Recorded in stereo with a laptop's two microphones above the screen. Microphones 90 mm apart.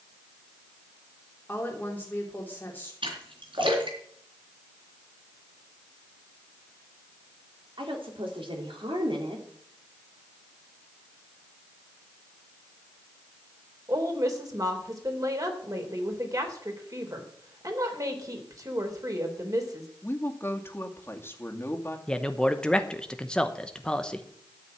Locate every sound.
1.5 s a woman speaking: 20° left (ahead or behind), 3 m
3.0 s a splash: 70° right (ahead or behind), 4 m
7.8 s a woman speaking: 75° right (ahead or behind), 3 m
13.9 s a woman speaking: 40° right (ahead or behind), 3 m
20.0 s a woman speaking: 25° left (ahead or behind), 2 m
22.1 s a man speaking: 10° left (ahead or behind), 0.9 m